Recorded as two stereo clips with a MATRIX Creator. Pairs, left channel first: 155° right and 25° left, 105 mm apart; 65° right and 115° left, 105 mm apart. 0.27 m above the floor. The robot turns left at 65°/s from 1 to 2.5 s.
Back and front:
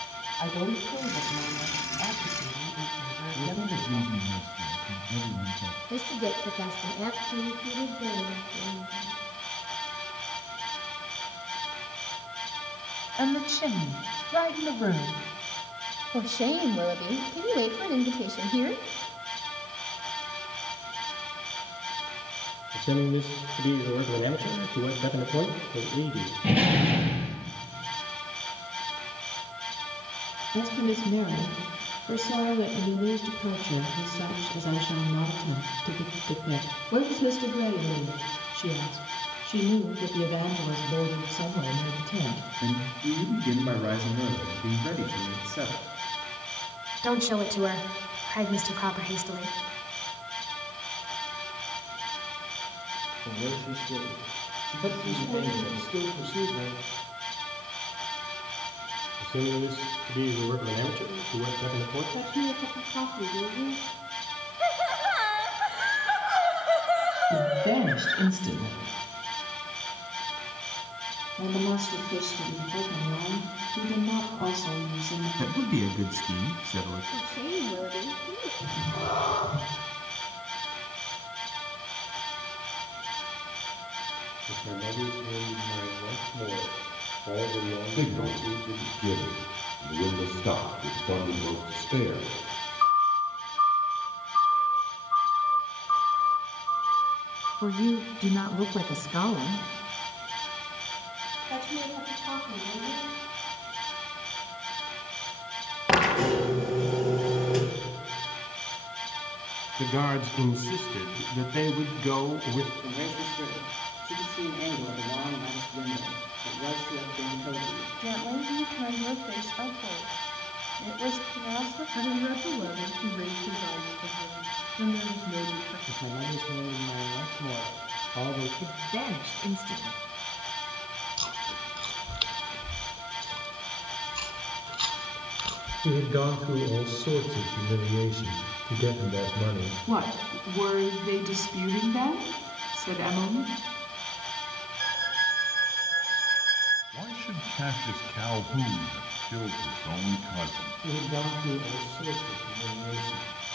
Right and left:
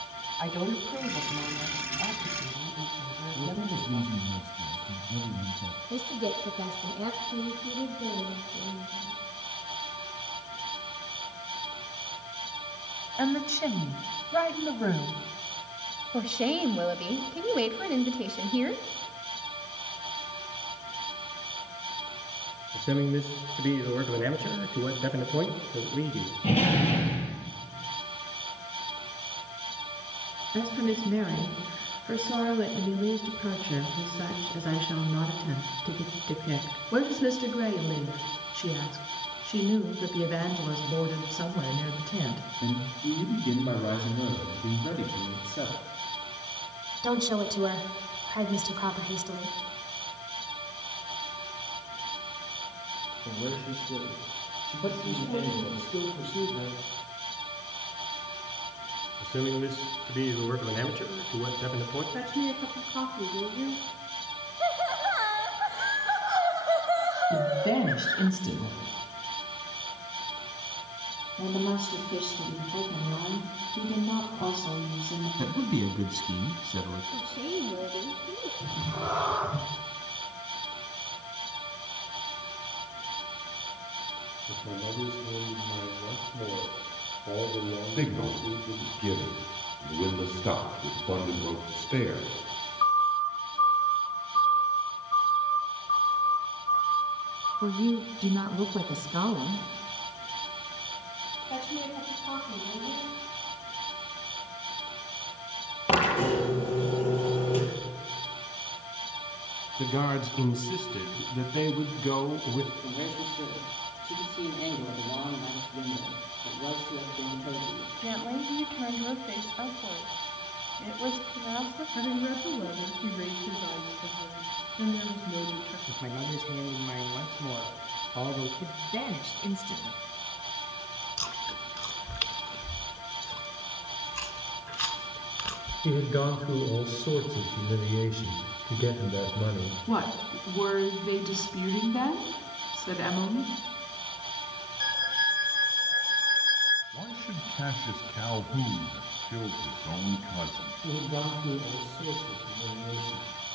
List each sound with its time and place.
0.4 s a woman speaking: 165° right, 2 m; by 4.1 s 100° left, 2 m
3.4 s a man speaking: 125° left, 4.5 m
5.9 s a woman speaking: 150° left, 2.5 m
7.2 s a woman speaking: 30° right, 7 m
13.2 s a woman speaking: 115° right, 1.3 m
16.1 s a woman speaking: 35° left, 1.2 m
22.7 s a man speaking: 175° left, 3 m
26.4 s a door slam: 55° right, 5.5 m
30.5 s a woman speaking: 175° right, 4 m
36.9 s a woman speaking: 150° right, 4 m
42.6 s a man speaking: 40° right, 3.5 m
47.0 s a woman speaking: 90° left, 1.7 m
53.2 s a man speaking: 105° right, 6.5 m
54.8 s a man speaking: 65° right, 7 m
59.2 s a man speaking: 15° right, 2 m
62.1 s a woman speaking: 160° right, 4.5 m
64.6 s laughter: 100° left, 1.4 m
67.3 s a woman speaking: 30° right, 5 m
71.4 s a woman speaking: 105° right, 5.5 m
75.4 s a man speaking: 80° left, 1.7 m
77.1 s a woman speaking: 140° left, 3.5 m
78.6 s a cat meowing: 170° right, 1.6 m
84.5 s a man speaking: 85° right, 5 m
88.0 s a man speaking: 150° right, 6 m
92.8 s a siren: 40° right, 4 m; by 97.5 s 95° right, 5.5 m
97.6 s a woman speaking: 150° left, 2.5 m
101.5 s a woman speaking: 35° right, 7 m
105.9 s a drill: 65° right, 6 m
109.8 s a man speaking: 90° right, 2.0 m
112.8 s a man speaking: 40° right, 4 m
118.0 s a woman speaking: 55° left, 1.5 m
122.0 s a woman speaking: 45° right, 4 m
125.9 s a man speaking: 150° right, 2.5 m
128.6 s a woman speaking: 50° right, 2 m
131.2 s chewing: 5° right, 1.9 m
135.8 s a man speaking: 30° right, 3.5 m
139.9 s a woman speaking: 35° right, 3 m
144.8 s a violin: 145° left, 0.8 m
146.9 s a man speaking: 60° right, 1.3 m
150.8 s a man speaking: 90° right, 7.5 m